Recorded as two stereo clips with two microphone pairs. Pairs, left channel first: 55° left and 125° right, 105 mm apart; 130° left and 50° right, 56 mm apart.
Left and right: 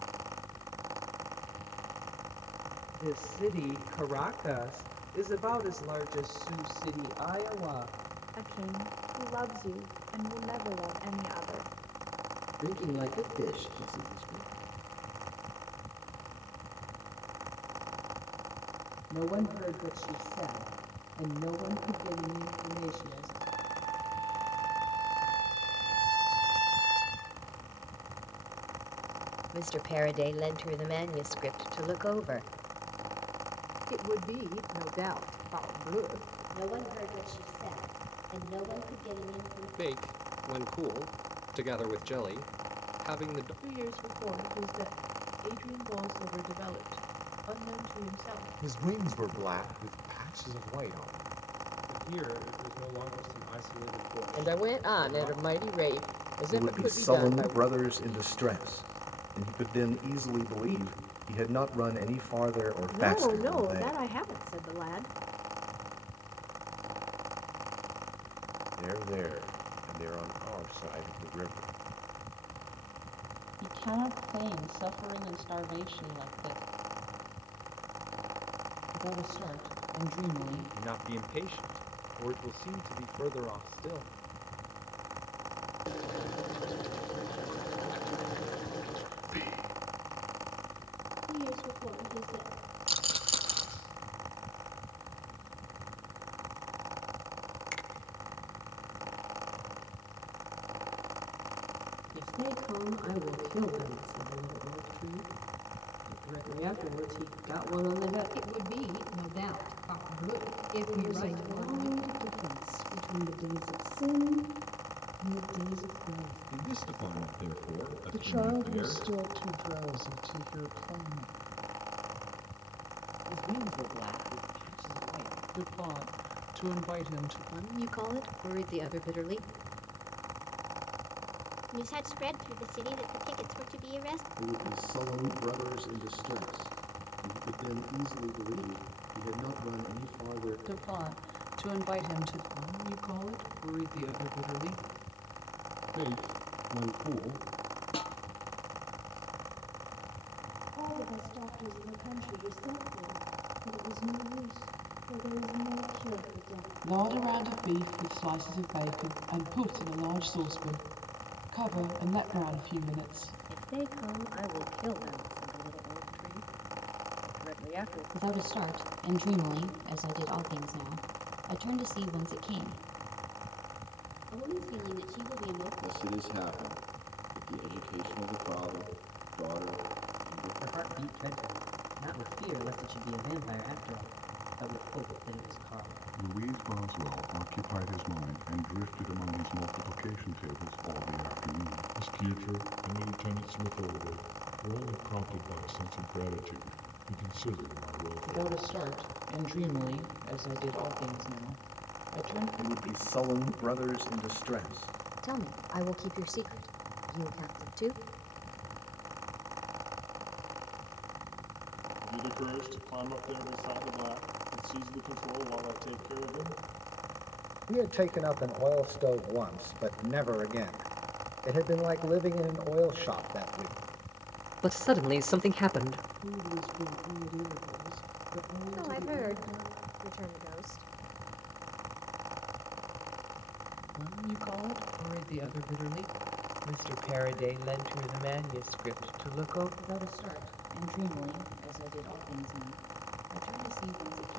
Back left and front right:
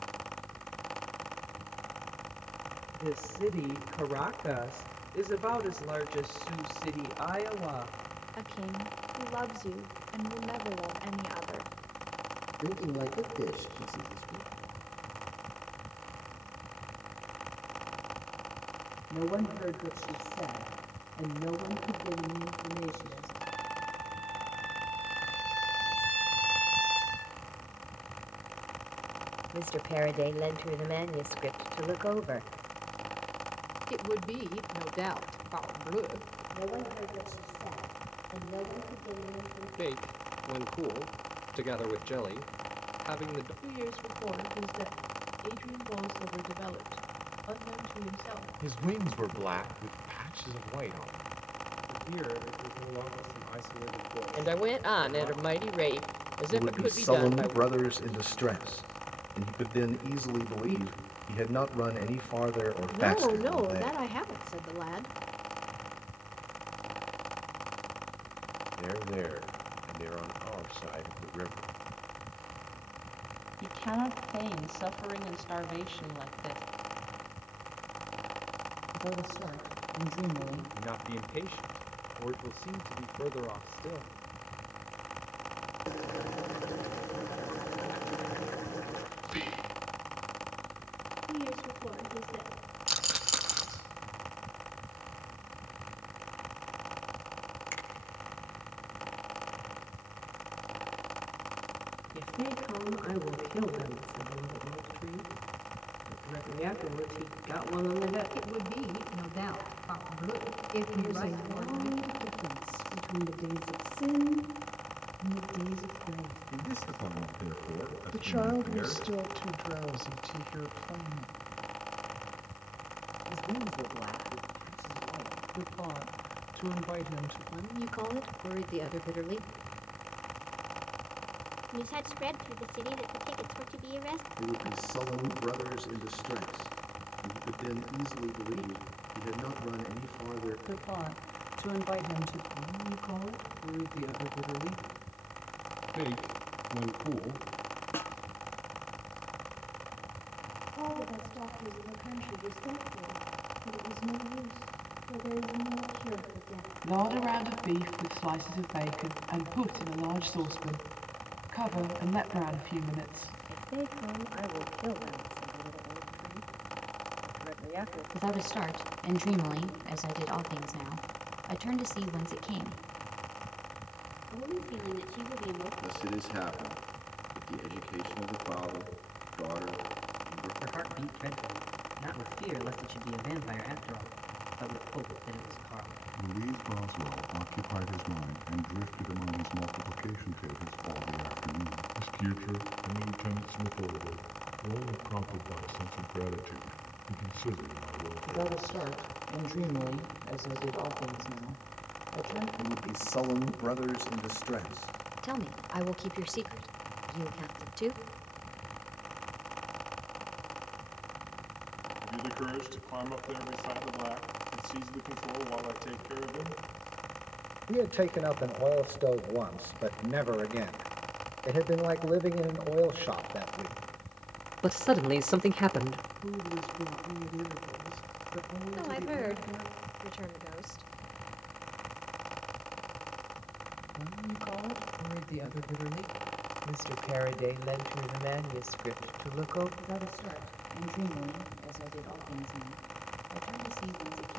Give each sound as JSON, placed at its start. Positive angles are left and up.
{"t": 2.9, "sound": "a woman speaking", "azimuth_deg": -15, "distance_m": 1.9}
{"t": 8.4, "sound": "a woman speaking", "azimuth_deg": -125, "distance_m": 1.4}
{"t": 12.6, "sound": "a man speaking", "azimuth_deg": 125, "distance_m": 7.0}
{"t": 19.1, "sound": "a woman speaking", "azimuth_deg": 110, "distance_m": 3.0}
{"t": 23.4, "sound": "a trumpet", "azimuth_deg": -160, "distance_m": 10.0}
{"t": 29.5, "sound": "a woman speaking", "azimuth_deg": -30, "distance_m": 1.2}
{"t": 33.9, "sound": "a woman speaking", "azimuth_deg": -145, "distance_m": 1.0}
{"t": 36.5, "sound": "a woman speaking", "azimuth_deg": 145, "distance_m": 9.5}
{"t": 39.8, "sound": "a man speaking", "azimuth_deg": 155, "distance_m": 1.0}
{"t": 43.6, "sound": "a woman speaking", "azimuth_deg": 175, "distance_m": 2.0}
{"t": 48.6, "sound": "a man speaking", "azimuth_deg": -100, "distance_m": 1.7}
{"t": 51.9, "sound": "a man speaking", "azimuth_deg": 110, "distance_m": 5.0}
{"t": 54.3, "sound": "a woman speaking", "azimuth_deg": 55, "distance_m": 1.2}
{"t": 56.5, "sound": "a man speaking", "azimuth_deg": 180, "distance_m": 2.0}
{"t": 62.9, "sound": "a woman speaking", "azimuth_deg": 70, "distance_m": 1.0}
{"t": 68.8, "sound": "a man speaking", "azimuth_deg": 180, "distance_m": 1.6}
{"t": 73.6, "sound": "a woman speaking", "azimuth_deg": -145, "distance_m": 2.0}
{"t": 78.9, "sound": "a woman speaking", "azimuth_deg": 120, "distance_m": 8.5}
{"t": 80.8, "sound": "a man speaking", "azimuth_deg": 120, "distance_m": 0.9}
{"t": 85.9, "sound": "boiling", "azimuth_deg": 105, "distance_m": 3.5}
{"t": 89.2, "sound": "whispering", "azimuth_deg": -105, "distance_m": 1.0}
{"t": 91.3, "sound": "a woman speaking", "azimuth_deg": -160, "distance_m": 5.5}
{"t": 92.9, "sound": "a rattle", "azimuth_deg": -135, "distance_m": 4.0}
{"t": 97.7, "sound": "a finger snap", "azimuth_deg": 135, "distance_m": 1.6}
{"t": 102.1, "sound": "a woman speaking", "azimuth_deg": -170, "distance_m": 4.5}
{"t": 108.3, "sound": "a woman speaking", "azimuth_deg": 75, "distance_m": 4.0}
{"t": 110.9, "sound": "a woman speaking", "azimuth_deg": -165, "distance_m": 9.0}
{"t": 116.5, "sound": "a man speaking", "azimuth_deg": 85, "distance_m": 5.0}
{"t": 118.1, "sound": "a woman speaking", "azimuth_deg": -125, "distance_m": 1.5}
{"t": 123.3, "sound": "a man speaking", "azimuth_deg": 130, "distance_m": 8.5}
{"t": 125.5, "sound": "a woman speaking", "azimuth_deg": 150, "distance_m": 1.2}
{"t": 127.5, "sound": "a woman speaking", "azimuth_deg": 140, "distance_m": 1.3}
{"t": 131.7, "sound": "a woman speaking", "azimuth_deg": -50, "distance_m": 1.3}
{"t": 134.4, "sound": "a man speaking", "azimuth_deg": -150, "distance_m": 4.5}
{"t": 140.7, "sound": "a woman speaking", "azimuth_deg": 140, "distance_m": 2.0}
{"t": 142.5, "sound": "a woman speaking", "azimuth_deg": 160, "distance_m": 3.5}
{"t": 145.9, "sound": "a man speaking", "azimuth_deg": -145, "distance_m": 2.0}
{"t": 147.9, "sound": "a snare drum", "azimuth_deg": 80, "distance_m": 0.8}
{"t": 150.8, "sound": "a woman speaking", "azimuth_deg": -170, "distance_m": 6.5}
{"t": 156.8, "sound": "a woman speaking", "azimuth_deg": -105, "distance_m": 3.5}
{"t": 163.5, "sound": "a woman speaking", "azimuth_deg": -20, "distance_m": 2.5}
{"t": 168.1, "sound": "a woman speaking", "azimuth_deg": -135, "distance_m": 3.0}
{"t": 174.3, "sound": "a woman speaking", "azimuth_deg": -175, "distance_m": 6.5}
{"t": 175.8, "sound": "a man speaking", "azimuth_deg": -130, "distance_m": 3.5}
{"t": 180.6, "sound": "a man speaking", "azimuth_deg": -160, "distance_m": 3.5}
{"t": 186.2, "sound": "a man speaking", "azimuth_deg": 120, "distance_m": 2.5}
{"t": 192.0, "sound": "a man speaking", "azimuth_deg": 70, "distance_m": 3.5}
{"t": 198.3, "sound": "a woman speaking", "azimuth_deg": 160, "distance_m": 7.5}
{"t": 202.6, "sound": "a man speaking", "azimuth_deg": 125, "distance_m": 2.0}
{"t": 205.2, "sound": "a woman speaking", "azimuth_deg": 30, "distance_m": 1.2}
{"t": 212.0, "sound": "a man speaking", "azimuth_deg": -125, "distance_m": 3.0}
{"t": 217.7, "sound": "a man speaking", "azimuth_deg": -65, "distance_m": 1.9}
{"t": 224.6, "sound": "a man speaking", "azimuth_deg": -25, "distance_m": 0.8}
{"t": 226.2, "sound": "a woman speaking", "azimuth_deg": -155, "distance_m": 5.5}
{"t": 228.8, "sound": "a woman speaking", "azimuth_deg": -120, "distance_m": 1.3}
{"t": 234.0, "sound": "a woman speaking", "azimuth_deg": 130, "distance_m": 2.0}
{"t": 236.7, "sound": "a woman speaking", "azimuth_deg": -55, "distance_m": 1.6}
{"t": 239.8, "sound": "a woman speaking", "azimuth_deg": 170, "distance_m": 6.5}